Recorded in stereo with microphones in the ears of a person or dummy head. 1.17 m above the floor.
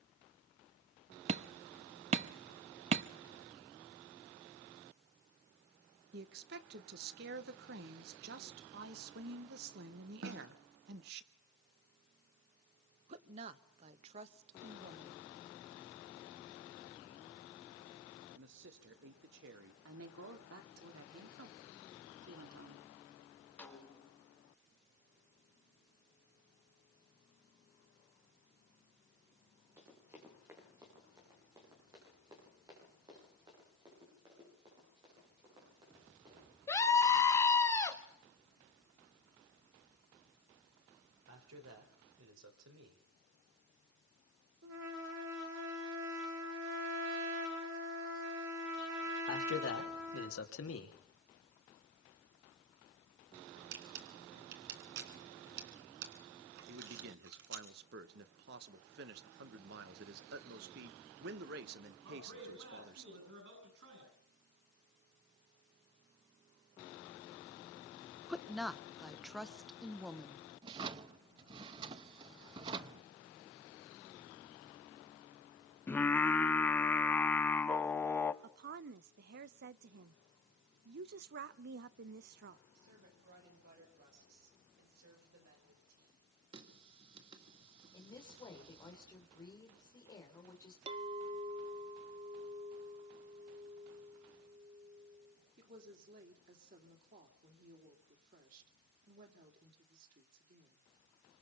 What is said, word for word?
He expected to scare the cranes just by swinging the sling in the air and sh- But not by trust and wonder. And the sister ate the cherry. And they go back to where I came from. He went on. After that, it is up to me. After that, it is up to me. He would begin his final spurt and, if possible, finish the hundred miles at his utmost speed, win the race, and then hasten to his father's side. Put not thy trust in woman. Upon this, the hare said to him, "You just wrap me up in this straw." Servant brought in buttered rusks and served the men with tea. In this way, the oyster breathes the air, which is... It was as late as seven o'clock when he awoke refreshed and went out into the streets again.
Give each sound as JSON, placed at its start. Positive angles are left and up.
{"t": 1.3, "sound": "hammering", "side_deg": -40, "distance_m": 0.8}
{"t": 6.1, "sound": "a woman speaking", "side_deg": -55, "distance_m": 1.0}
{"t": 10.2, "sound": "a snare drum", "side_deg": -75, "distance_m": 3.0}
{"t": 13.1, "sound": "a woman speaking", "side_deg": -35, "distance_m": 1.1}
{"t": 18.4, "sound": "a man speaking", "side_deg": -65, "distance_m": 1.4}
{"t": 19.9, "sound": "a woman speaking", "side_deg": -75, "distance_m": 3.0}
{"t": 23.6, "sound": "a snare drum", "side_deg": 5, "distance_m": 2.5}
{"t": 29.8, "sound": "running footsteps", "side_deg": -15, "distance_m": 8.5}
{"t": 36.7, "sound": "a scream", "side_deg": 15, "distance_m": 2.0}
{"t": 41.3, "sound": "a man speaking", "side_deg": -90, "distance_m": 3.5}
{"t": 44.6, "sound": "a trumpet", "side_deg": -75, "distance_m": 4.0}
{"t": 49.3, "sound": "a man speaking", "side_deg": 80, "distance_m": 2.5}
{"t": 53.7, "sound": "a camera shutter", "side_deg": -65, "distance_m": 2.5}
{"t": 56.7, "sound": "a man speaking", "side_deg": -55, "distance_m": 1.0}
{"t": 62.0, "sound": "a man speaking", "side_deg": -70, "distance_m": 9.0}
{"t": 68.3, "sound": "a woman speaking", "side_deg": 0, "distance_m": 0.7}
{"t": 70.6, "sound": "a drawer", "side_deg": -25, "distance_m": 0.7}
{"t": 75.9, "sound": "singing", "side_deg": 10, "distance_m": 0.8}
{"t": 78.4, "sound": "a woman speaking", "side_deg": -65, "distance_m": 0.7}
{"t": 82.7, "sound": "a woman speaking", "side_deg": -65, "distance_m": 6.0}
{"t": 86.5, "sound": "a running tap", "side_deg": -30, "distance_m": 1.9}
{"t": 87.9, "sound": "a woman speaking", "side_deg": 20, "distance_m": 3.5}
{"t": 90.9, "sound": "a clink", "side_deg": -25, "distance_m": 0.9}
{"t": 95.6, "sound": "a woman speaking", "side_deg": -45, "distance_m": 3.0}